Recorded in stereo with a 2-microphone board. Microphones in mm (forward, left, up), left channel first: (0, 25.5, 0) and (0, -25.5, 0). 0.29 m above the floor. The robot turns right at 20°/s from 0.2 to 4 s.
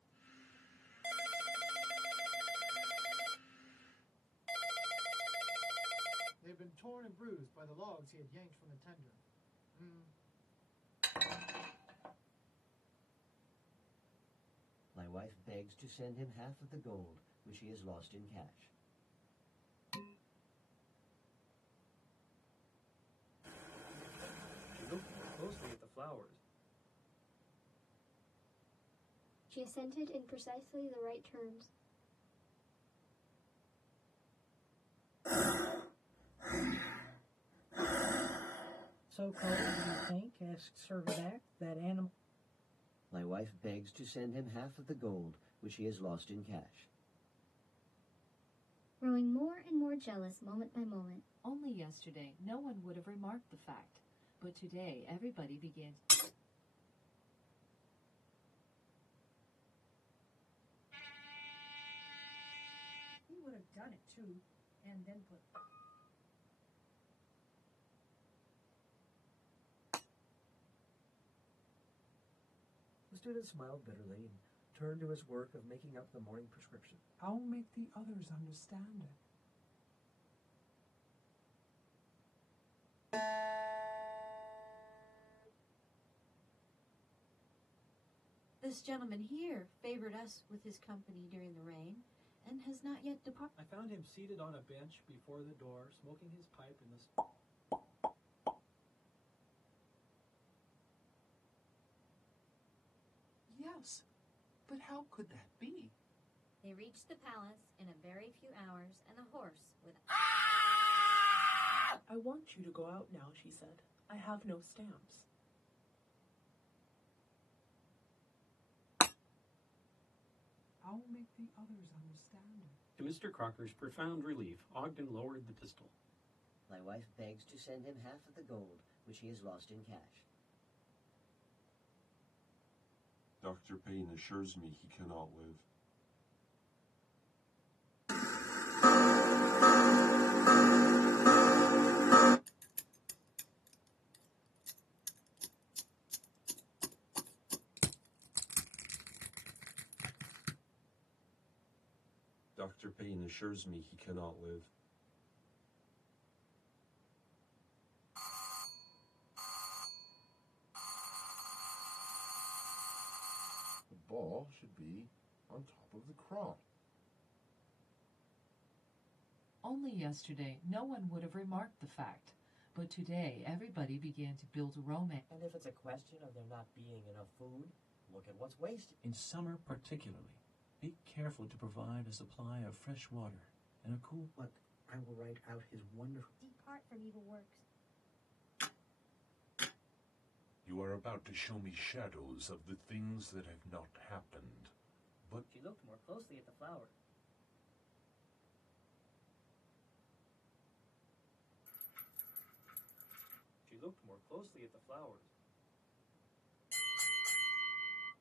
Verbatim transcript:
They had been torn and bruised by the logs he had yanked from the tender. Mm. My wife begs to send him half of the gold, which he has lost in cash. She looked closely at the flowers. She assented in precisely the right terms. So, Cole, do you think, asked Servadac, that animal... My wife begs to send him half of the gold, which he has lost in cash. Growing more and more jealous moment by moment. Only yesterday, no one would have remarked the fact. But today, everybody begins... He would have done it, too, and then put... The student smiled bitterly and turned to his work of making up the morning prescription. I'll make the others understand it. This gentleman here favored us with his company during the rain, and has not yet departed. I found him seated on a bench before the door, smoking his pipe in the... Yes, but how could that be? They reached the palace in a very few hours, and the horse with... I want you to go out now, she said. I have no stamps. I'll make the others understand it. To Mister Crocker's profound relief, Ogden lowered the pistol. My wife begs to send him half of the gold, which he has lost in cash. Doctor Payne assures me he cannot live. Doctor Payne assures me he cannot live. The ball should be on top of the crop. Only yesterday, no one would have remarked the fact. But today, everybody began to build a romance. And if it's a question of there not being enough food, look at what's wasted. In summer particularly, be careful to provide a supply of fresh water and a cool... But I will write out his wonderful... Depart from evil works. You are about to show me shadows of the things that have not happened, but... She looked more closely at the flower. She looked more closely at the flowers.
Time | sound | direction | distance
1.0 | a ringtone | 40° right | 0.8 m
6.4 | a man speaking | 25° left (ahead or behind) | 1.8 m
11.0 | dishes clattering | 30° right (ahead or behind) | 1.1 m
14.9 | a man speaking | 20° left (ahead or behind) | 1.9 m
19.9 | dishes clattering | 40° left (ahead or behind) | 1.3 m
23.4 | breathing | 45° right (ahead or behind) | 0.6 m
24.8 | a man speaking | 5° left (ahead or behind) | 0.9 m
29.5 | a woman speaking | 5° right (ahead or behind) | 1.2 m
35.2 | a gasp | 55° left (ahead or behind) | 0.8 m
39.1 | a man speaking | 20° right (ahead or behind) | 1.0 m
41.1 | a snare drum | 10° left (ahead or behind) | 1.1 m
43.1 | a man speaking | 25° right (ahead or behind) | 0.9 m
49.0 | a woman speaking | 20° left (ahead or behind) | 1.0 m
51.4 | a woman speaking | 35° left (ahead or behind) | 1.6 m
56.1 | breaking glass | 30° left (ahead or behind) | 1.3 m
60.9 | a trumpet | 20° right (ahead or behind) | 1.6 m
63.3 | a woman speaking | 35° left (ahead or behind) | 1.8 m
65.5 | a piano | 55° left (ahead or behind) | 1.2 m
69.9 | breaking glass | 65° right (ahead or behind) | 0.7 m
73.1 | a man speaking | 30° right (ahead or behind) | 1.0 m
77.2 | a woman speaking | centre (ahead or behind) | 1.8 m
83.1 | a guitar | 20° right (ahead or behind) | 1.1 m
88.6 | a woman speaking | centre (ahead or behind) | 1.3 m
93.6 | a man speaking | 5° left (ahead or behind) | 1.7 m
97.2 | a pop | 50° left (ahead or behind) | 0.5 m
103.5 | a woman speaking | 5° left (ahead or behind) | 1.0 m
106.6 | a woman speaking | 10° right (ahead or behind) | 0.9 m
110.1 | a scream | 40° left (ahead or behind) | 1.4 m
112.1 | a woman speaking | 30° left (ahead or behind) | 1.1 m
119.0 | breaking glass | 40° left (ahead or behind) | 0.5 m
120.8 | a woman speaking | 25° left (ahead or behind) | 1.7 m
123.0 | a man speaking | 5° right (ahead or behind) | 1.3 m
126.7 | a man speaking | 15° right (ahead or behind) | 1.3 m
133.4 | a man speaking | 15° left (ahead or behind) | 1.9 m
138.1 | a chime | 65° left (ahead or behind) | 0.6 m
142.5 | scissors | 10° left (ahead or behind) | 0.5 m
147.8 | crushing | 55° right (ahead or behind) | 0.6 m
152.6 | a man speaking | 30° left (ahead or behind) | 1.3 m
158.2 | a doorbell | 30° left (ahead or behind) | 1.7 m
163.9 | a man speaking | 30° right (ahead or behind) | 1.0 m
169.6 | a woman speaking | 5° right (ahead or behind) | 1.6 m
175.3 | a man speaking | 20° right (ahead or behind) | 1.0 m
179.0 | a man speaking | 5° right (ahead or behind) | 1.8 m
184.4 | a man speaking | 15° left (ahead or behind) | 1.7 m
186.4 | a woman speaking | 10° left (ahead or behind) | 1.2 m
188.6 | a camera shutter | 40° left (ahead or behind) | 0.7 m
190.7 | a man speaking | 10° right (ahead or behind) | 1.0 m
195.5 | a man speaking | 25° left (ahead or behind) | 1.2 m
201.7 | a rattle | 30° left (ahead or behind) | 0.7 m
203.7 | a man speaking | centre (ahead or behind) | 1.6 m
206.7 | a bell | 40° left (ahead or behind) | 1.2 m